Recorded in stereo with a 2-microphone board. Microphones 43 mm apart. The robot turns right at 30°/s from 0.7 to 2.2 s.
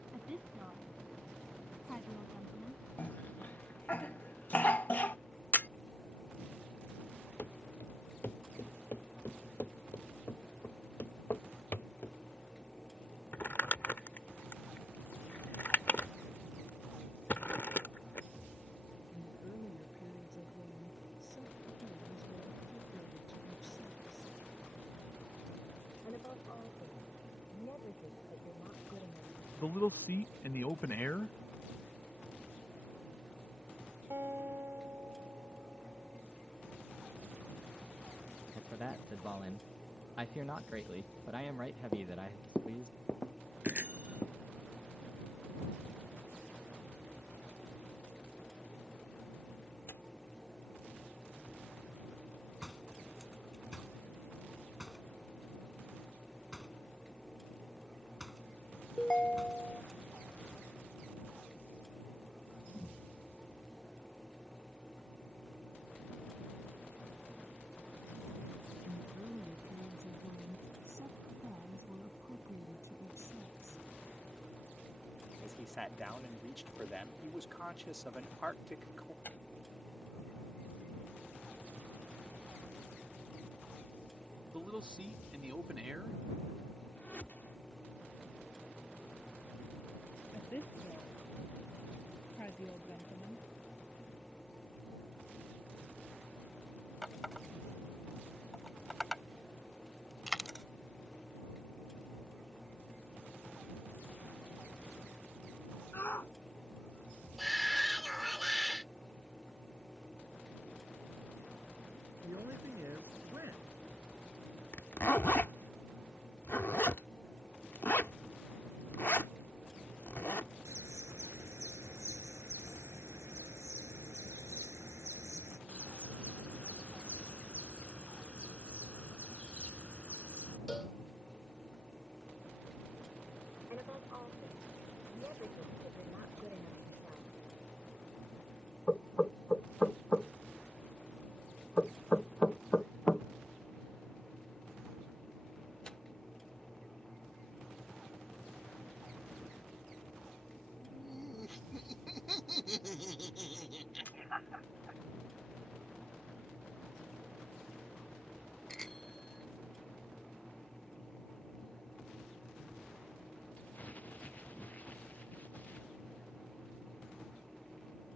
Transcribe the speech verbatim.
At this time, cried the old gentleman. The little seat in the open air? As for that, said Balin, I fear not greatly, but I am right heavy that I have displeased. Sat down and reached for them, he was conscious of an Arctic cold. The little seat in the open air? At this door, cried the old gentleman. And above all things, never think that you're not good enough yourself.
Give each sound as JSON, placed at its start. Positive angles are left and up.
{"t": 0.1, "sound": "a woman speaking", "side_deg": -25}
{"t": 3.0, "sound": "a cough", "side_deg": 45}
{"t": 5.5, "sound": "a camera shutter", "side_deg": 45}
{"t": 7.4, "sound": "running footsteps", "side_deg": 45}
{"t": 13.3, "sound": "crumpling", "side_deg": 40}
{"t": 19.1, "sound": "a woman speaking", "side_deg": 15}
{"t": 26.1, "sound": "a woman speaking", "side_deg": 55}
{"t": 29.6, "sound": "a man speaking", "side_deg": 40}
{"t": 34.1, "sound": "a guitar", "side_deg": -70}
{"t": 38.5, "sound": "a man speaking", "side_deg": -20}
{"t": 41.9, "sound": "footsteps", "side_deg": 25}
{"t": 43.6, "sound": "a bicycle bell", "side_deg": -35}
{"t": 49.9, "sound": "tearing paper", "side_deg": 55}
{"t": 52.6, "sound": "a door slam", "side_deg": -10}
{"t": 59.0, "sound": "a ringtone", "side_deg": 25}
{"t": 62.7, "sound": "a whoosh", "side_deg": -15}
{"t": 68.8, "sound": "a woman speaking", "side_deg": -80}
{"t": 75.4, "sound": "a man speaking", "side_deg": -5}
{"t": 79.2, "sound": "tearing paper", "side_deg": 40}
{"t": 84.5, "sound": "a man speaking", "side_deg": -25}
{"t": 87.0, "sound": "a whoosh", "side_deg": 35}
{"t": 90.3, "sound": "a woman speaking", "side_deg": 45}
{"t": 97.0, "sound": "a running tap", "side_deg": 10}
{"t": 100.3, "sound": "a dropped coin", "side_deg": 0}
{"t": 105.9, "sound": "a shout", "side_deg": 45}
{"t": 107.4, "sound": "a shout", "side_deg": 0}
{"t": 112.2, "sound": "a woman speaking", "side_deg": -75}
{"t": 114.7, "sound": "a zipper", "side_deg": 50}
{"t": 120.7, "sound": "a bird", "side_deg": -90}
{"t": 125.7, "sound": "a bird", "side_deg": 30}
{"t": 130.7, "sound": "a cowbell", "side_deg": 20}
{"t": 133.7, "sound": "a woman speaking", "side_deg": -45}
{"t": 138.9, "sound": "knocking", "side_deg": 25}
{"t": 145.8, "sound": "tearing paper", "side_deg": 20}
{"t": 150.8, "sound": "laughter", "side_deg": 0}
{"t": 154.1, "sound": "a camera shutter", "side_deg": 50}
{"t": 158.7, "sound": "a bicycle bell", "side_deg": 10}
{"t": 163.6, "sound": "crumpling", "side_deg": 40}